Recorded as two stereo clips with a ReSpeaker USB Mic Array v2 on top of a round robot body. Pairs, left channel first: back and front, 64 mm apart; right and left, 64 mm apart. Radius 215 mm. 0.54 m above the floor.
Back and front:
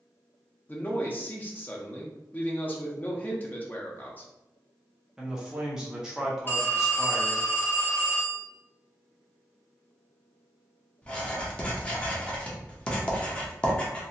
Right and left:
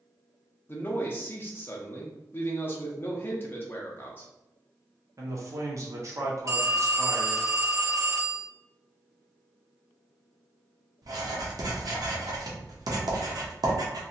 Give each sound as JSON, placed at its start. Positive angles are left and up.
{"t": 0.7, "sound": "a man speaking", "azimuth_deg": -130, "distance_m": 0.9}
{"t": 5.2, "sound": "a man speaking", "azimuth_deg": 75, "distance_m": 1.1}
{"t": 6.5, "sound": "a phone ringing", "azimuth_deg": 120, "distance_m": 1.0}
{"t": 11.0, "sound": "writing", "azimuth_deg": 105, "distance_m": 1.0}